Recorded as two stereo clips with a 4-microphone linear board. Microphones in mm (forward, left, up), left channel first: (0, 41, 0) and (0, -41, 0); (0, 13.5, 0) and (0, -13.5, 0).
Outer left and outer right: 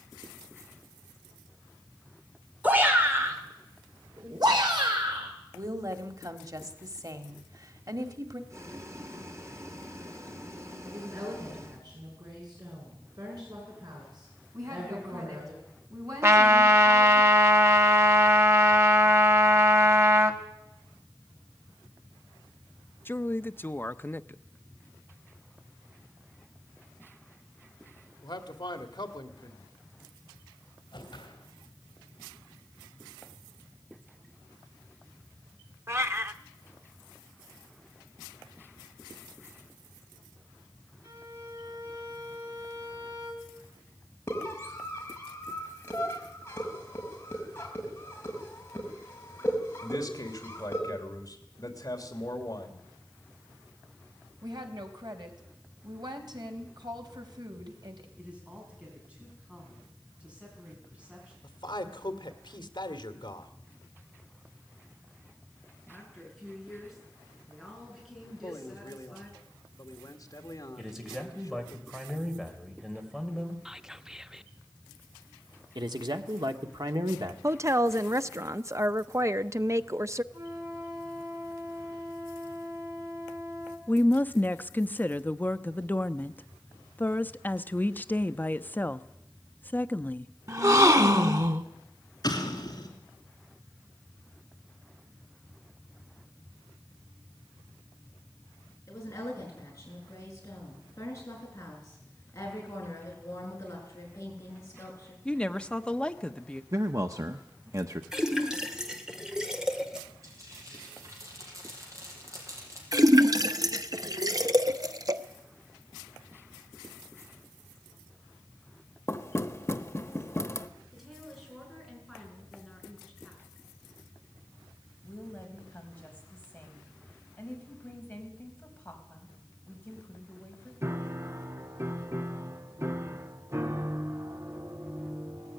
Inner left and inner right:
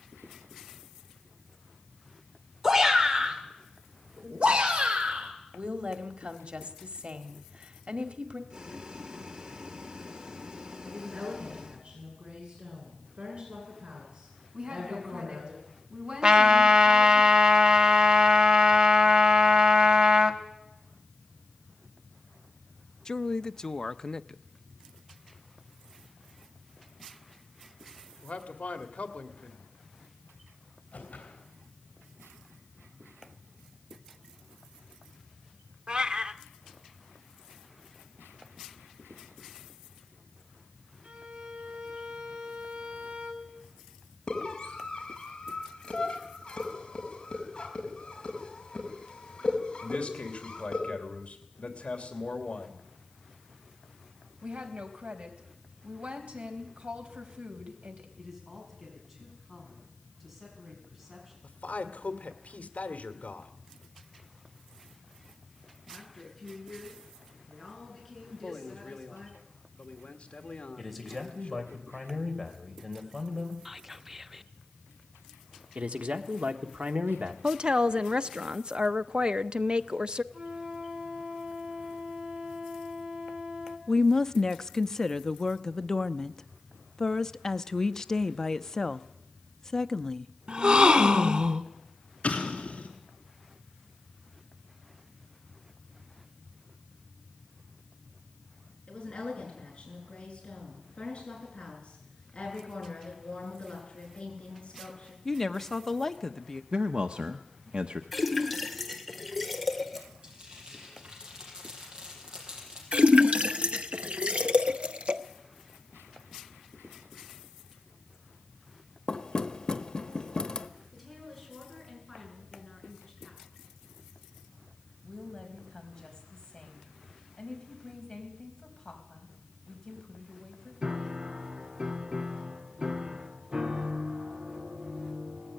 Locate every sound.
2.6 s a shout: 20° right (ahead or behind), 3 m; by 5.3 s 70° right (ahead or behind), 4 m
5.5 s a woman speaking: 50° right (ahead or behind), 1.8 m
8.5 s boiling: 35° right (ahead or behind), 1.9 m
10.8 s a woman speaking: 50° right (ahead or behind), 9.5 m
14.5 s a woman speaking: 40° right (ahead or behind), 5.5 m
16.2 s a trumpet: 30° right (ahead or behind), 1.3 m
23.1 s a man speaking: 25° left (ahead or behind), 0.5 m
28.2 s a man speaking: 60° left (ahead or behind), 1.6 m
30.9 s a whoosh: 70° left (ahead or behind), 3.5 m
35.9 s a cat meowing: 35° right (ahead or behind), 0.7 m
41.0 s a violin: 65° right (ahead or behind), 5 m
44.3 s a scream: 30° left (ahead or behind), 6 m
49.8 s a man speaking: 45° left (ahead or behind), 3 m
54.4 s a woman speaking: 60° right (ahead or behind), 3.5 m
58.2 s a man speaking: 10° right (ahead or behind), 6 m
61.4 s a man speaking: 70° left (ahead or behind), 1.8 m
65.9 s a woman speaking: centre (ahead or behind), 8 m
68.3 s a man speaking: 45° left (ahead or behind), 1.9 m
70.8 s a man speaking: 5° right (ahead or behind), 3 m
73.7 s whispering: 10° right (ahead or behind), 0.8 m
75.8 s a man speaking: 60° right (ahead or behind), 1.3 m
77.4 s a woman speaking: 35° right (ahead or behind), 0.5 m
80.3 s a flute: 45° right (ahead or behind), 2.5 m
83.9 s a woman speaking: 20° left (ahead or behind), 0.6 m
90.5 s a gasp: 45° right (ahead or behind), 1.1 m
92.2 s an explosion: 50° left (ahead or behind), 3 m
98.9 s a woman speaking: 35° left (ahead or behind), 8 m
105.2 s a woman speaking: 10° left (ahead or behind), 0.9 m
106.7 s a man speaking: 40° right (ahead or behind), 0.8 m
108.1 s a splash: 5° right (ahead or behind), 1.8 m
110.2 s frying: 35° right (ahead or behind), 6.5 m
112.9 s a splash: 45° right (ahead or behind), 0.8 m
119.1 s knocking: 35° left (ahead or behind), 1.0 m
120.9 s a woman speaking: centre (ahead or behind), 8 m
125.0 s a woman speaking: 25° left (ahead or behind), 4.5 m
130.8 s a piano: 30° right (ahead or behind), 0.5 m